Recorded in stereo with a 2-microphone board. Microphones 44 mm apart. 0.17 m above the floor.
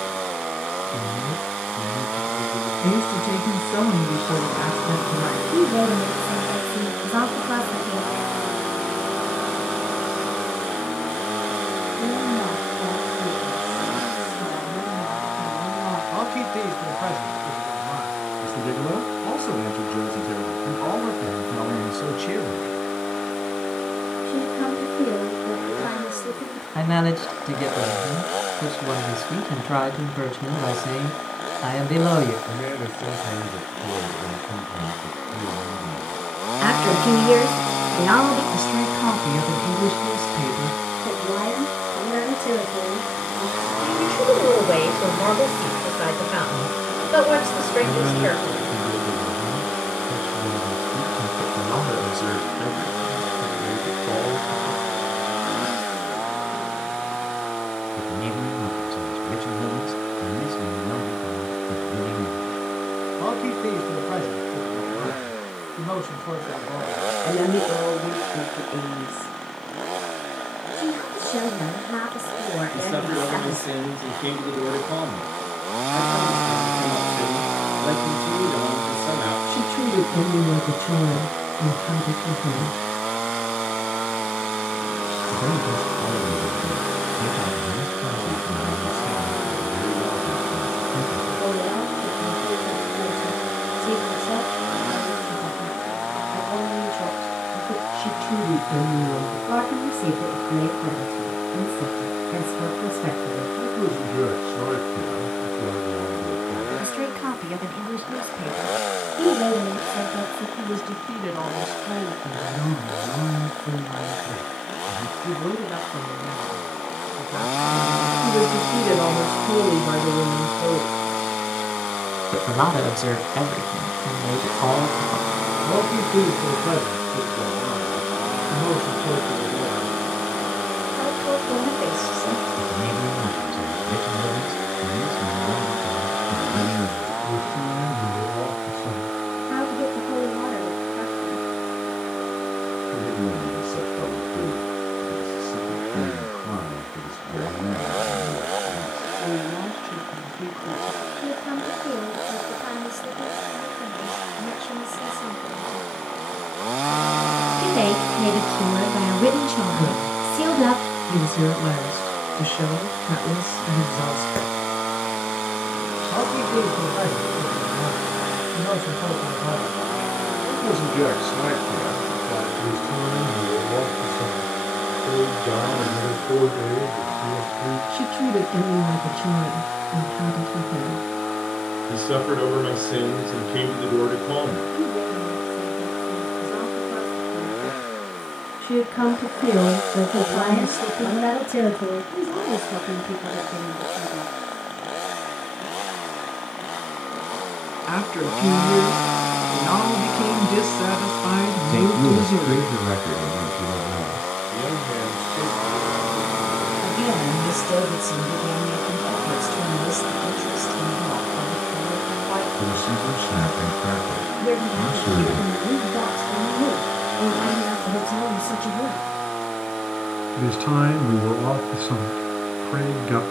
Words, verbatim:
I used to take him sewing before the accident tonight. He really makes some Betsy. It's off the plastic book. I'll keep these for the present, if you don't mind. Mister Bigelow also answered Josie Dirty, and all her friends now ran so cheerily. She had come to feel that the time was slipping. I managed to get rid of him, pushed one of his feet, and tried to encourage him by saying, I am below you. A man is sometimes a poor and sometimes a poor. After a few years, they all get a stray copy of an English newspaper. But wild, unknown territory. We retreated a little way to a marble seat beside the fountain, but watched the strangers carefully. Mama observed everything and made it all happen. With the evening went to his Richard Hills, and this man notified his living room. I'll keep these for the present, if you don't mind. Emotion towards that ball. And then we all went with the A's. She had to show him half a score. He suffered over his sins and came to the door to call me. I promised him but I continued on to sum out. She treated Henry like a child and held it with her. Then just followed with her. He found his coffee from my understanding very well from his Oh, yeah, she concluded his daughter. Take herself and only dropped. She treated Henry like Barton received it with great gratitude and sympathy and spoke respectfully. It was a good short film. A straight copy of an English newspaper. He later said that he was defeated on his trade and no one thing like that. He wrote it up from the ground. He was defeated almost wholly by the women's vote. But Renata observed everything and made it all up. All you do for the present is go on. Emotion towards the world. How poor Boniface is it? The neighboring went to Richard Hills, and this man notified his living room. How to get the holy water with custom. He didn't know what such fellows do. It was a simple thing of crime for this very man. We lost you completely. He had come to feel that the time was slipping from her fingers and that she must say something. He begged, maybe cured by a written charm, sealed up. He was here at last, to show, cutlass, and exhausted. I'll keep these for the present. Emotion towards my body. It wasn't Jack Snackcap, but he was time he would walk the sun. Old John and another four days at C S P. She treated Emily like a child and counted with her. He suffered over my sins and came to the door to call me. She had come to feel that her time was slipping on that territory. He's always helping people that get into trouble. After a few years, they all became dissatisfied and moved to Missouri. The record in Montreal. The young man Again, Miss Davidson began making efforts to enlist the interest and help of the colored and white. It was simple, snap, and crackle. Where he had to keep them new dots on the roof, or lining up the hotel in such a way. It is time we were off the summit. Craig got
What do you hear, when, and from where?
0.9 s a man speaking: 30° right (ahead or behind), 1.2 m; by 2.7 s 45° left (ahead or behind), 2 m
2.8 s a woman speaking: 55° left (ahead or behind), 2 m
5.5 s a woman speaking: 45° right (ahead or behind), 1.7 m
12.0 s a woman speaking: 75° left (ahead or behind), 5 m
16.1 s a man speaking: 20° right (ahead or behind), 1.1 m
18.4 s a man speaking: 35° left (ahead or behind), 1.6 m
20.6 s a man speaking: 5° right (ahead or behind), 1.5 m
24.2 s a woman speaking: 60° left (ahead or behind), 3 m
26.8 s a man speaking: 10° left (ahead or behind), 1.3 m
32.5 s a man speaking: 60° left (ahead or behind), 3 m
36.6 s a woman speaking: 30° right (ahead or behind), 1.8 m
38.5 s a woman speaking: 25° left (ahead or behind), 1.3 m
41.0 s a woman speaking: 55° left (ahead or behind), 3.5 m
43.8 s a woman speaking: 25° left (ahead or behind), 4.5 m
47.8 s a man speaking: 30° right (ahead or behind), 3 m
51.4 s a man speaking: 5° right (ahead or behind), 1.9 m
58.0 s a man speaking: 15° left (ahead or behind), 1.5 m
63.2 s a man speaking: 20° left (ahead or behind), 1.2 m
67.2 s a woman speaking: 60° left (ahead or behind), 3 m
70.8 s a woman speaking: 60° left (ahead or behind), 2.5 m
72.7 s a man speaking: 50° right (ahead or behind), 2.5 m
79.5 s a woman speaking: 60° left (ahead or behind), 4.5 m
85.3 s a man speaking: 70° left (ahead or behind), 5.5 m
91.4 s a woman speaking: 65° left (ahead or behind), 4.5 m
97.9 s a woman speaking: centre (ahead or behind), 4.5 m
99.5 s a woman speaking: 45° right (ahead or behind), 2 m
103.6 s a man speaking: 35° right (ahead or behind), 2 m
106.8 s a woman speaking: 35° right (ahead or behind), 1.3 m
109.2 s a woman speaking: 15° left (ahead or behind), 2.5 m
110.6 s a woman speaking: 20° right (ahead or behind), 1.0 m
112.2 s a man speaking: 50° left (ahead or behind), 2 m
115.2 s a man speaking: 40° left (ahead or behind), 1.4 m
118.2 s a woman speaking: 50° left (ahead or behind), 2 m
122.3 s a man speaking: 15° left (ahead or behind), 1.4 m
125.7 s a man speaking: 5° right (ahead or behind), 1.8 m
130.9 s a woman speaking: 10° left (ahead or behind), 4 m
132.6 s a man speaking: 25° right (ahead or behind), 1.8 m
137.2 s a man speaking: 55° left (ahead or behind), 2.5 m
139.5 s a woman speaking: 15° right (ahead or behind), 3.5 m
142.9 s a man speaking: 10° left (ahead or behind), 3.5 m
149.2 s a woman speaking: 15° right (ahead or behind), 1.2 m
151.1 s a woman speaking: 10° left (ahead or behind), 2.5 m
157.6 s a woman speaking: 15° right (ahead or behind), 2 m
159.8 s a woman speaking: 50° left (ahead or behind), 2.5 m
164.4 s a clap: 45° left (ahead or behind), 2.5 m
166.1 s a man speaking: 75° left (ahead or behind), 5.5 m
170.4 s a man speaking: 10° left (ahead or behind), 3.5 m
172.6 s a man speaking: 70° left (ahead or behind), 5 m
177.9 s a woman speaking: 20° right (ahead or behind), 2.0 m
181.9 s a man speaking: 30° right (ahead or behind), 2.5 m
184.7 s a woman speaking: 25° right (ahead or behind), 2.0 m
188.6 s a woman speaking: 55° left (ahead or behind), 2.5 m
190.1 s a woman speaking: 55° left (ahead or behind), 3.5 m
192.1 s a woman speaking: 65° right (ahead or behind), 3 m
197.9 s a woman speaking: 25° left (ahead or behind), 1.3 m
201.7 s a man speaking: 5° right (ahead or behind), 1.7 m
204.5 s a man speaking: 50° left (ahead or behind), 3 m
206.8 s a woman speaking: 5° left (ahead or behind), 4.5 m
212.6 s a man speaking: 55° left (ahead or behind), 2.5 m
214.4 s a woman speaking: 35° left (ahead or behind), 3.5 m
220.4 s a man speaking: 35° right (ahead or behind), 1.4 m